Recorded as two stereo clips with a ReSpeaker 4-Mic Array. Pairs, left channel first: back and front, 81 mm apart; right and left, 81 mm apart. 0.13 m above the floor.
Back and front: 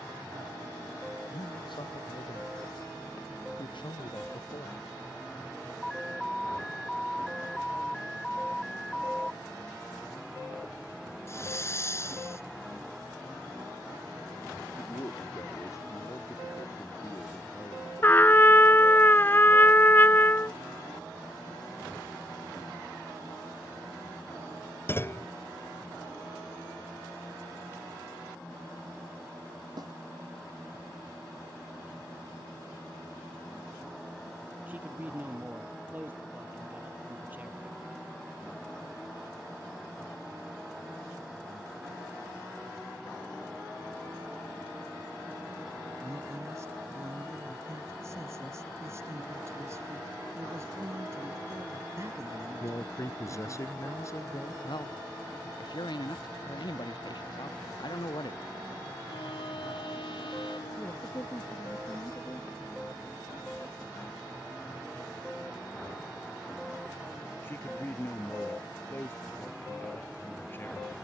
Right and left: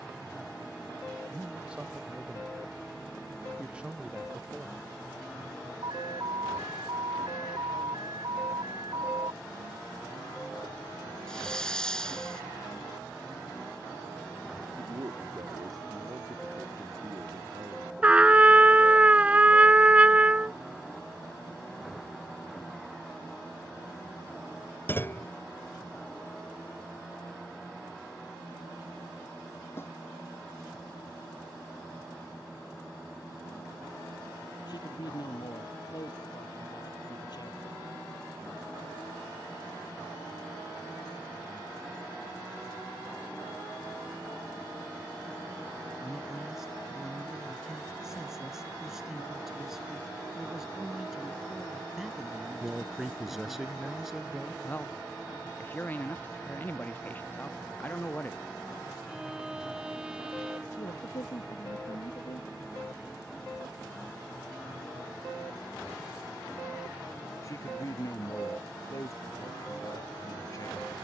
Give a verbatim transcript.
Ừm, có thể là chỉ có mười bảy phút thôi à. If you were embarrassed, what could happen to your entire life? She could be no more closer walking back through the chamber. And at last, one little intense senseless pushed himself to his feet. He was going to fall back again into You're the custody. prepossessing them, said Garth. Well, if you're anxious or anybody's patience, I'll, I don't know what is. Lo que se siente honestamente bien. She could read no more, closer walking back through the chamber.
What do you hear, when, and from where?
1.3 s a man speaking: 165° left
5.8 s an alarm: 90° left
11.3 s a hiss: 165° right
14.8 s a man speaking: 130° left
18.0 s a trumpet: 150° left
24.9 s a clunk: 140° right
29.8 s a snare drum: 30° right
34.7 s a man speaking: 65° right
46.0 s a man speaking: 10° left
52.6 s a man speaking: 175° left
54.6 s a man speaking: 160° right
59.1 s a violin: 170° left
60.8 s a woman speaking: 120° right
67.4 s a man speaking: 125° right